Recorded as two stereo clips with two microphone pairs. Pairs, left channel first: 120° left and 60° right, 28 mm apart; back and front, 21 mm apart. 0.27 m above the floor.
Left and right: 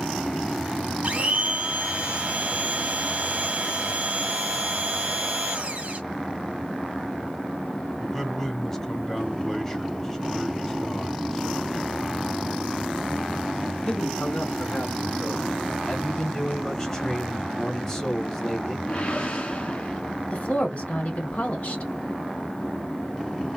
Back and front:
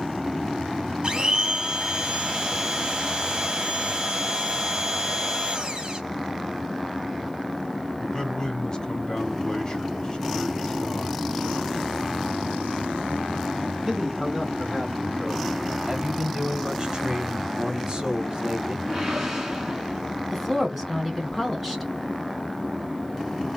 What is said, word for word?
Hung up for half the show. Have you been doing much trading on souls lately? The floor was not even polished.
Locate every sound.
1.0 s a blender: 40° right, 1.3 m
8.0 s a man speaking: 170° right, 1.1 m
13.9 s a man speaking: 60° left, 2.5 m
15.9 s a man speaking: 55° left, 1.9 m
18.9 s a whoosh: 70° left, 1.4 m
20.3 s a woman speaking: 80° left, 2.5 m